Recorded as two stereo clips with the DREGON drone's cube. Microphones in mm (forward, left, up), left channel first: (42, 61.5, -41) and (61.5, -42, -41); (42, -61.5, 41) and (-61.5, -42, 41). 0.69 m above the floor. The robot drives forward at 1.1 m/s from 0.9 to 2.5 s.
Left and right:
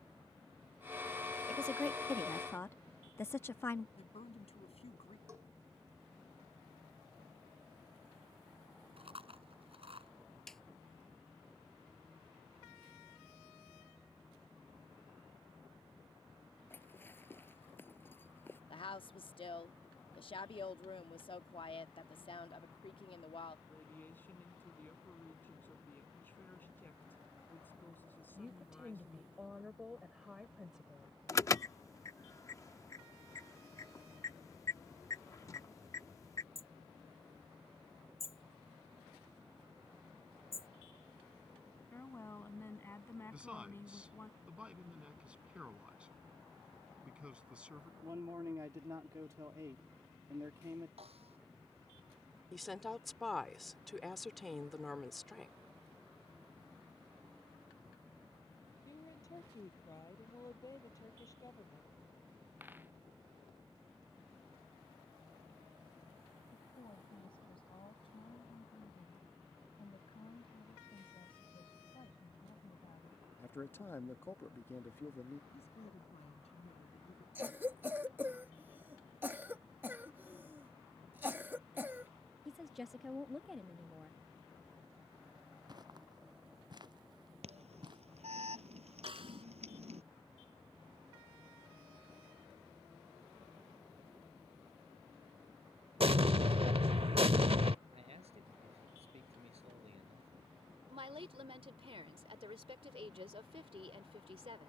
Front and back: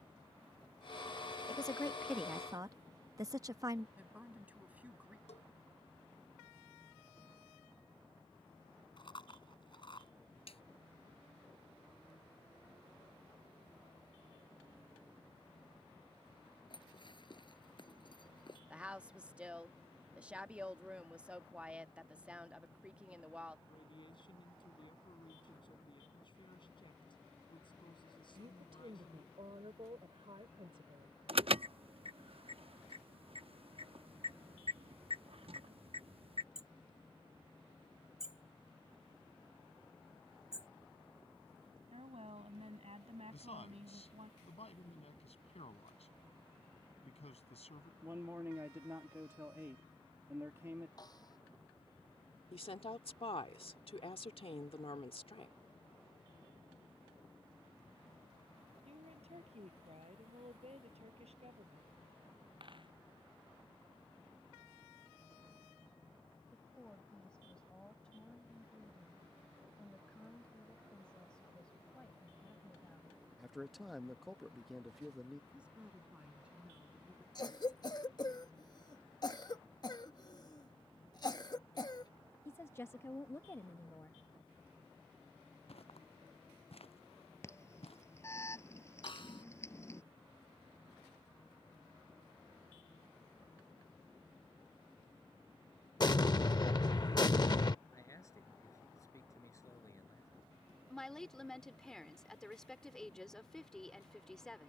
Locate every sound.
1.5 s a woman speaking: 15° left; by 3.9 s 145° left
4.0 s a woman speaking: 95° left
5.3 s a bell: 20° right
9.0 s chewing: 55° right
10.5 s a snare drum: 15° left
16.7 s dishes clattering: 30° left
18.7 s a woman speaking: 95° left
23.7 s a woman speaking: 30° left
28.4 s a woman speaking: 165° right
31.3 s an alarm: 155° left
36.5 s hammering: 85° left
41.9 s a woman speaking: 165° left
43.3 s a man speaking: straight ahead
48.0 s a man speaking: 130° right
51.0 s a snare drum: 65° right
52.5 s a woman speaking: 10° left
58.9 s a woman speaking: 155° left
62.6 s a dropped coin: 150° right
66.5 s a woman speaking: 70° left
73.4 s a man speaking: 80° left
75.5 s a woman speaking: 90° left
77.3 s a cough: 25° right
82.5 s a woman speaking: 5° left
85.7 s footsteps: 30° right; by 88.0 s 35° right
87.4 s an alarm: 75° right
89.0 s a snare drum: 50° right
96.0 s an explosion: 55° right
97.9 s a man speaking: 70° right
100.9 s a woman speaking: 95° right